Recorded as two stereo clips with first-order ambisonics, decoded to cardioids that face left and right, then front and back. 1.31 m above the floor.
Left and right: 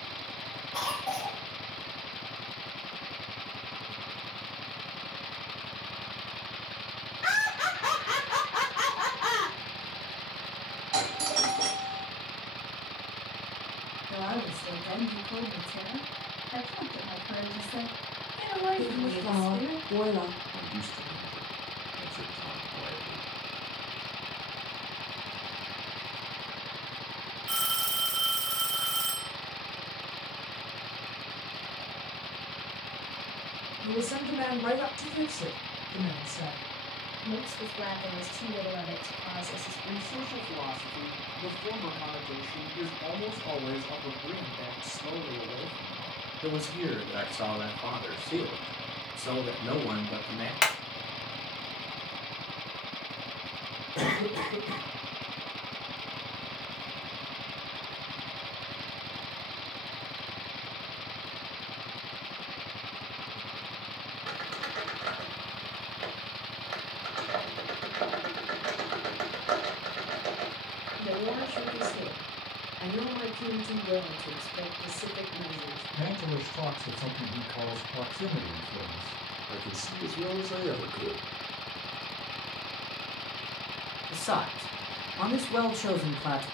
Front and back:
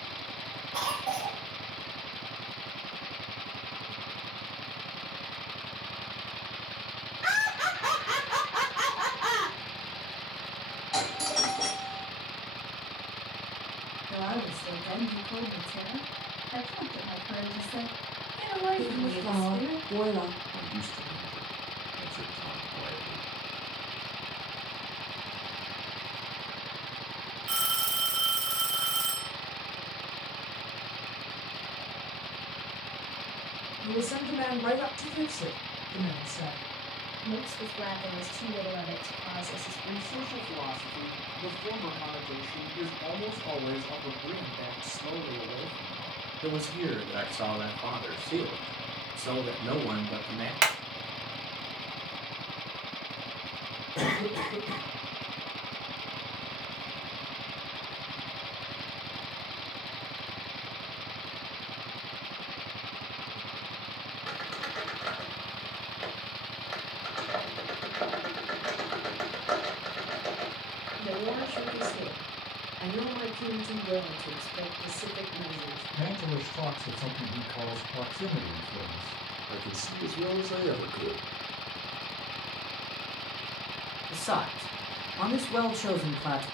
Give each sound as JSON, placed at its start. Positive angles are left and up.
{"t": 0.7, "sound": "a cough", "azimuth_deg": 165, "distance_m": 0.7}
{"t": 7.2, "sound": "laughter", "azimuth_deg": 105, "distance_m": 0.6}
{"t": 10.9, "sound": "a doorbell", "azimuth_deg": -80, "distance_m": 0.5}
{"t": 14.1, "sound": "a woman speaking", "azimuth_deg": 110, "distance_m": 1.3}
{"t": 18.8, "sound": "a woman speaking", "azimuth_deg": 120, "distance_m": 0.6}
{"t": 20.5, "sound": "a man speaking", "azimuth_deg": -175, "distance_m": 1.2}
{"t": 27.5, "sound": "a phone ringing", "azimuth_deg": -170, "distance_m": 0.9}
{"t": 33.8, "sound": "a woman speaking", "azimuth_deg": 50, "distance_m": 1.4}
{"t": 37.2, "sound": "a woman speaking", "azimuth_deg": 85, "distance_m": 1.2}
{"t": 39.9, "sound": "a man speaking", "azimuth_deg": 50, "distance_m": 0.6}
{"t": 44.2, "sound": "a man speaking", "azimuth_deg": 155, "distance_m": 0.7}
{"t": 46.4, "sound": "a man speaking", "azimuth_deg": 160, "distance_m": 0.7}
{"t": 50.6, "sound": "hammering", "azimuth_deg": 150, "distance_m": 0.9}
{"t": 54.0, "sound": "a cough", "azimuth_deg": 50, "distance_m": 1.3}
{"t": 64.3, "sound": "a squeak", "azimuth_deg": -95, "distance_m": 0.6}
{"t": 71.0, "sound": "a woman speaking", "azimuth_deg": 145, "distance_m": 1.1}
{"t": 76.0, "sound": "a man speaking", "azimuth_deg": 50, "distance_m": 1.3}
{"t": 79.5, "sound": "a man speaking", "azimuth_deg": -175, "distance_m": 0.6}
{"t": 84.1, "sound": "a man speaking", "azimuth_deg": 65, "distance_m": 0.6}